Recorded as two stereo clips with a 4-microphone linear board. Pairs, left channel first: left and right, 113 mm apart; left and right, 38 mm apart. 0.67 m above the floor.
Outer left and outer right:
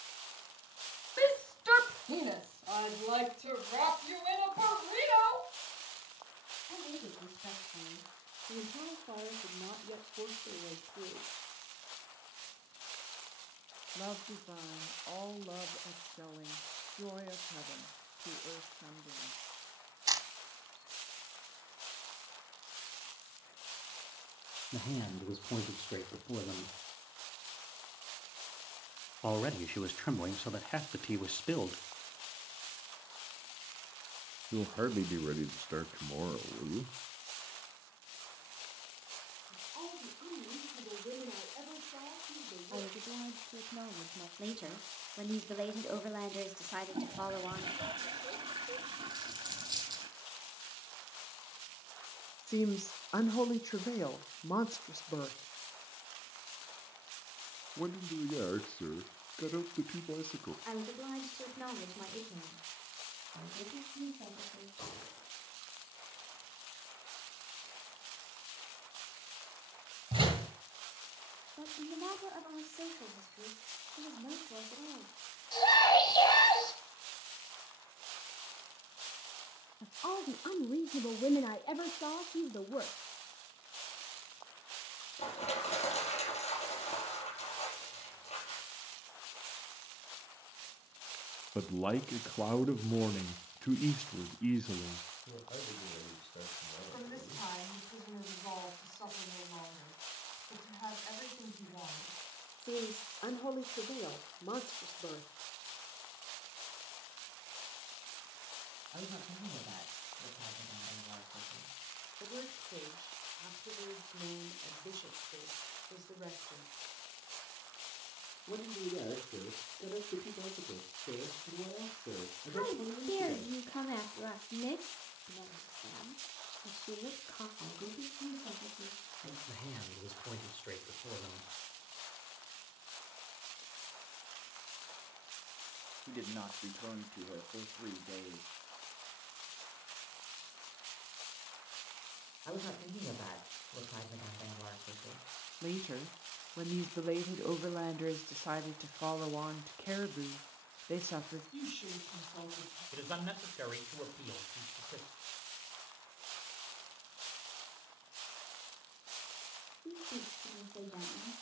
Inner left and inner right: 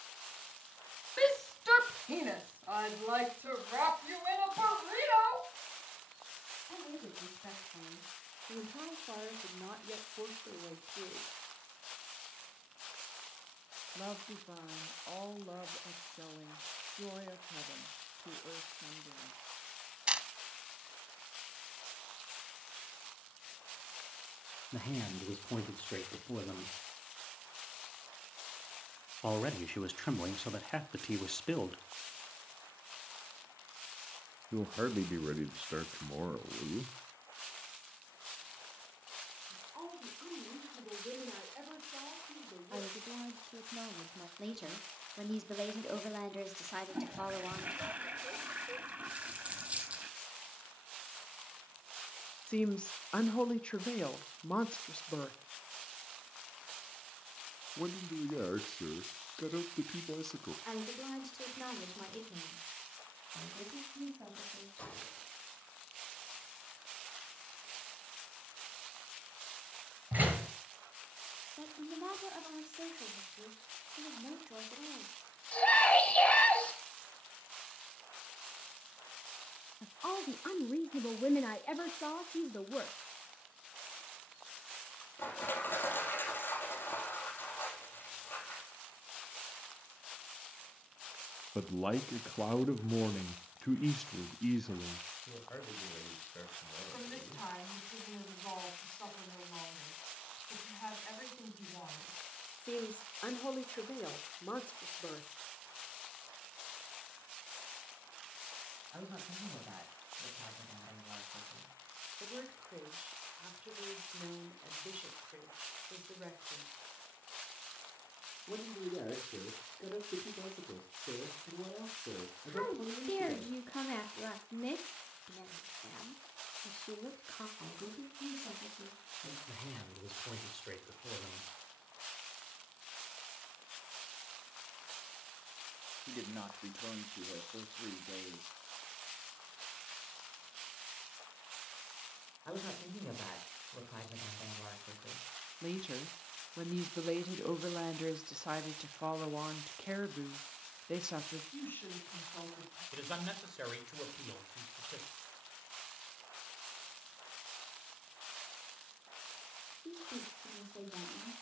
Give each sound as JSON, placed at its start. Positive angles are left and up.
{"t": 1.2, "sound": "a shout", "side_deg": 25, "distance_m": 1.0}
{"t": 6.7, "sound": "a woman speaking", "side_deg": 25, "distance_m": 5.0}
{"t": 8.5, "sound": "a woman speaking", "side_deg": -60, "distance_m": 1.6}
{"t": 13.9, "sound": "a woman speaking", "side_deg": -10, "distance_m": 0.8}
{"t": 20.1, "sound": "a camera shutter", "side_deg": -35, "distance_m": 0.9}
{"t": 24.7, "sound": "a man speaking", "side_deg": 40, "distance_m": 1.0}
{"t": 29.2, "sound": "a man speaking", "side_deg": 10, "distance_m": 0.8}
{"t": 34.5, "sound": "a man speaking", "side_deg": -25, "distance_m": 0.5}
{"t": 39.5, "sound": "a woman speaking", "side_deg": -40, "distance_m": 2.0}
{"t": 42.7, "sound": "a woman speaking", "side_deg": -45, "distance_m": 1.0}
{"t": 44.4, "sound": "a woman speaking", "side_deg": -10, "distance_m": 1.5}
{"t": 46.9, "sound": "a toilet flushing", "side_deg": -45, "distance_m": 0.6}
{"t": 49.1, "sound": "a dropped coin", "side_deg": -40, "distance_m": 3.5}
{"t": 52.5, "sound": "a woman speaking", "side_deg": 30, "distance_m": 0.8}
{"t": 57.8, "sound": "a man speaking", "side_deg": 10, "distance_m": 0.7}
{"t": 60.6, "sound": "a woman speaking", "side_deg": -5, "distance_m": 2.0}
{"t": 63.3, "sound": "a woman speaking", "side_deg": -45, "distance_m": 4.5}
{"t": 64.8, "sound": "a gunshot", "side_deg": 35, "distance_m": 4.0}
{"t": 70.1, "sound": "a door slam", "side_deg": -50, "distance_m": 8.0}
{"t": 71.6, "sound": "a woman speaking", "side_deg": -25, "distance_m": 2.0}
{"t": 75.5, "sound": "a scream", "side_deg": 40, "distance_m": 3.5}
{"t": 79.8, "sound": "a woman speaking", "side_deg": 45, "distance_m": 0.6}
{"t": 85.2, "sound": "crushing", "side_deg": 75, "distance_m": 3.5}
{"t": 91.5, "sound": "a man speaking", "side_deg": 5, "distance_m": 0.6}
{"t": 95.3, "sound": "a man speaking", "side_deg": 70, "distance_m": 2.5}
{"t": 96.9, "sound": "a woman speaking", "side_deg": 30, "distance_m": 4.5}
{"t": 102.6, "sound": "a woman speaking", "side_deg": 45, "distance_m": 1.4}
{"t": 108.9, "sound": "a man speaking", "side_deg": -50, "distance_m": 4.0}
{"t": 112.2, "sound": "a woman speaking", "side_deg": -35, "distance_m": 2.0}
{"t": 118.5, "sound": "a man speaking", "side_deg": 35, "distance_m": 2.0}
{"t": 122.5, "sound": "a woman speaking", "side_deg": 30, "distance_m": 1.2}
{"t": 127.6, "sound": "a woman speaking", "side_deg": -10, "distance_m": 6.5}
{"t": 129.5, "sound": "a man speaking", "side_deg": 15, "distance_m": 3.0}
{"t": 136.1, "sound": "a man speaking", "side_deg": -20, "distance_m": 1.1}
{"t": 142.4, "sound": "a man speaking", "side_deg": 25, "distance_m": 3.0}
{"t": 145.6, "sound": "a woman speaking", "side_deg": -20, "distance_m": 0.8}
{"t": 151.5, "sound": "a woman speaking", "side_deg": 70, "distance_m": 4.0}
{"t": 152.9, "sound": "a man speaking", "side_deg": -15, "distance_m": 2.5}
{"t": 159.8, "sound": "a woman speaking", "side_deg": 15, "distance_m": 2.0}